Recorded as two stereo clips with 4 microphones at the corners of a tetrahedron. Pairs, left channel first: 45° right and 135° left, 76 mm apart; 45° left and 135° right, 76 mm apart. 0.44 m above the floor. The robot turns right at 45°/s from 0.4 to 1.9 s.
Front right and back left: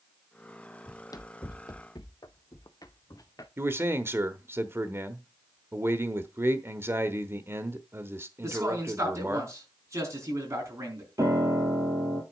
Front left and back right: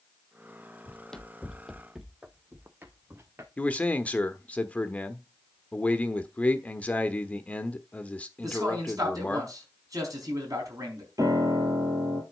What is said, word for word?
"You were saying, sir," said Ferdinand, awaiting with great anxiety the end of this interrupted remark. The scullion stopped at once, just as he was about to ring the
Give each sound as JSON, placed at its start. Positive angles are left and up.
{"t": 0.9, "sound": "running footsteps", "azimuth_deg": -35, "distance_m": 0.7}
{"t": 3.6, "sound": "a man speaking", "azimuth_deg": 105, "distance_m": 1.0}
{"t": 8.4, "sound": "a man speaking", "azimuth_deg": -175, "distance_m": 4.0}
{"t": 11.2, "sound": "a piano", "azimuth_deg": -175, "distance_m": 2.5}